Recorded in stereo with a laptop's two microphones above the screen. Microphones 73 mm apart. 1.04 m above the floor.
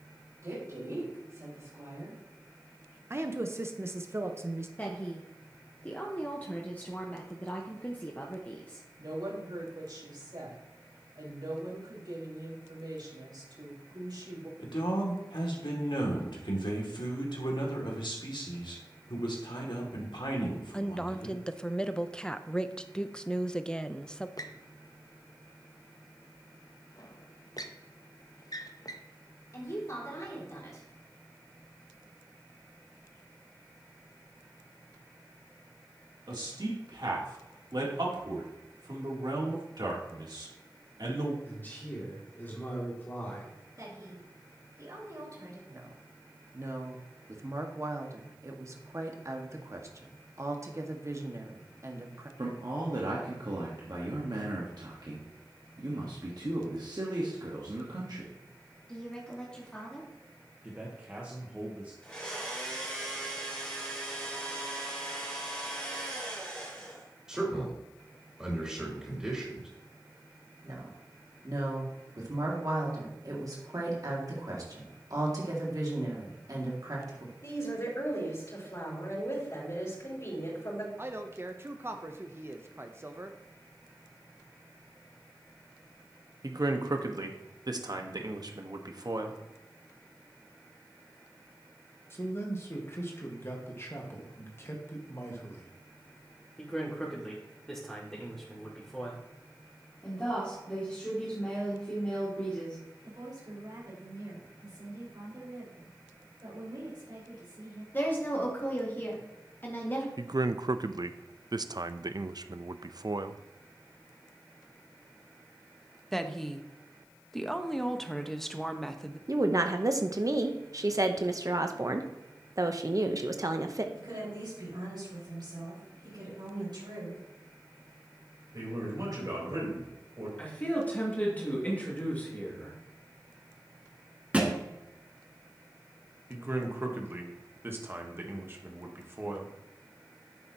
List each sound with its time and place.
0.4 s a woman speaking: 40° right (ahead or behind), 5 m
3.1 s a woman speaking: 35° right (ahead or behind), 0.9 m
4.8 s a woman speaking: 20° left (ahead or behind), 1.1 m
9.0 s a woman speaking: 70° right (ahead or behind), 5 m
14.6 s a man speaking: 85° left, 2.5 m
20.7 s a woman speaking: 10° left (ahead or behind), 0.7 m
24.4 s a squeak: 55° left (ahead or behind), 0.8 m
29.5 s a woman speaking: 40° left (ahead or behind), 2.5 m
36.3 s a man speaking: 70° right (ahead or behind), 3 m
41.5 s a man speaking: 25° left (ahead or behind), 2.5 m
43.8 s a woman speaking: 50° right (ahead or behind), 4 m
45.7 s a woman speaking: 40° right (ahead or behind), 1.6 m
52.4 s a man speaking: 60° right (ahead or behind), 1.4 m
58.9 s a woman speaking: 15° left (ahead or behind), 2.5 m
60.6 s a man speaking: 20° right (ahead or behind), 1.1 m
62.0 s a blender: 15° left (ahead or behind), 3 m
67.3 s a man speaking: 10° right (ahead or behind), 3.5 m
70.6 s a woman speaking: 50° right (ahead or behind), 2 m
77.4 s a woman speaking: 50° left (ahead or behind), 4 m
81.0 s a man speaking: 30° right (ahead or behind), 0.8 m
86.4 s a man speaking: 60° right (ahead or behind), 1.3 m
92.1 s a man speaking: 35° left (ahead or behind), 1.5 m
96.6 s a man speaking: 10° left (ahead or behind), 2 m
100.0 s a woman speaking: 15° left (ahead or behind), 2.5 m
103.0 s a woman speaking: 70° right (ahead or behind), 4.5 m
107.9 s a woman speaking: 30° left (ahead or behind), 1.9 m
110.2 s a man speaking: 60° right (ahead or behind), 0.6 m
116.1 s a woman speaking: 5° left (ahead or behind), 1.1 m
119.3 s a woman speaking: 45° right (ahead or behind), 0.8 m
123.9 s a woman speaking: 70° right (ahead or behind), 5 m
128.5 s a man speaking: 55° right (ahead or behind), 4 m
130.4 s a man speaking: 20° left (ahead or behind), 2 m
134.3 s a thud: 15° right (ahead or behind), 1.7 m
136.3 s a man speaking: 30° right (ahead or behind), 1.2 m